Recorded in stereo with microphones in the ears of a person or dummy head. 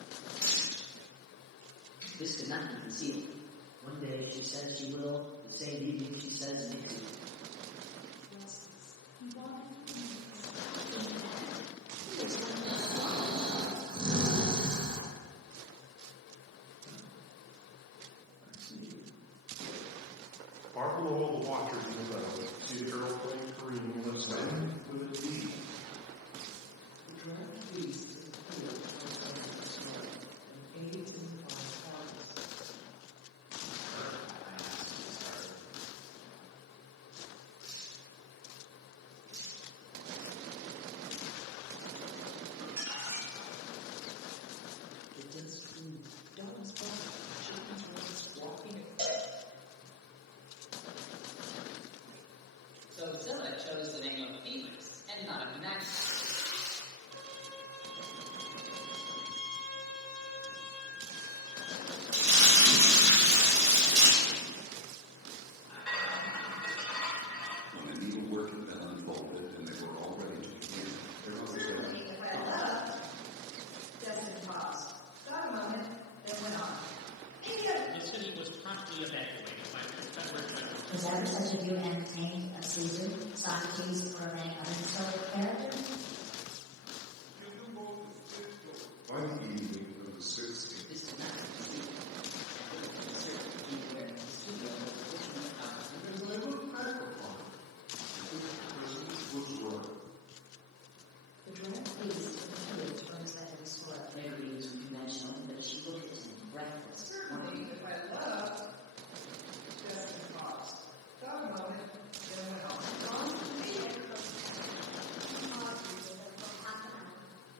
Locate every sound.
0.4 s dripping: 15° left (ahead or behind), 1.7 m
2.2 s a man speaking: 30° left (ahead or behind), 1.5 m
3.8 s a man speaking: 5° right (ahead or behind), 1.7 m
8.3 s a woman speaking: 65° left (ahead or behind), 0.6 m
10.9 s a woman speaking: 20° right (ahead or behind), 1.1 m
12.6 s snoring: 25° right (ahead or behind), 0.6 m
16.9 s a man speaking: 25° left (ahead or behind), 0.7 m
20.8 s a man speaking: 5° left (ahead or behind), 0.7 m
24.0 s a man speaking: 10° left (ahead or behind), 1.7 m
27.1 s a woman speaking: 65° left (ahead or behind), 0.9 m
33.9 s a man speaking: 10° left (ahead or behind), 1.4 m
37.6 s dripping: 20° right (ahead or behind), 1.0 m
42.6 s crumpling: 10° right (ahead or behind), 0.9 m
45.2 s a woman speaking: 60° left (ahead or behind), 0.8 m
49.0 s a cowbell: 25° right (ahead or behind), 0.7 m
52.9 s a man speaking: 5° left (ahead or behind), 1.4 m
55.8 s tearing paper: 60° left (ahead or behind), 1.8 m
57.1 s a violin: centre (ahead or behind), 1.2 m
62.1 s crumpling: 45° right (ahead or behind), 1.2 m
65.7 s a rattle: 5° left (ahead or behind), 0.9 m
67.7 s a man speaking: 40° right (ahead or behind), 0.6 m
71.5 s a woman speaking: 45° left (ahead or behind), 2.0 m
77.9 s a man speaking: 25° left (ahead or behind), 0.5 m
80.9 s a woman speaking: 15° left (ahead or behind), 1.3 m
87.4 s a man speaking: 85° right, 0.7 m
89.1 s a man speaking: 50° right (ahead or behind), 0.8 m
90.9 s a man speaking: 40° left (ahead or behind), 1.5 m
95.9 s a man speaking: 20° left (ahead or behind), 0.9 m
101.5 s a woman speaking: 90° left, 1.1 m
104.1 s a man speaking: 20° left (ahead or behind), 1.6 m
107.0 s a woman speaking: 40° right (ahead or behind), 0.8 m
112.8 s a woman speaking: 10° left (ahead or behind), 1.2 m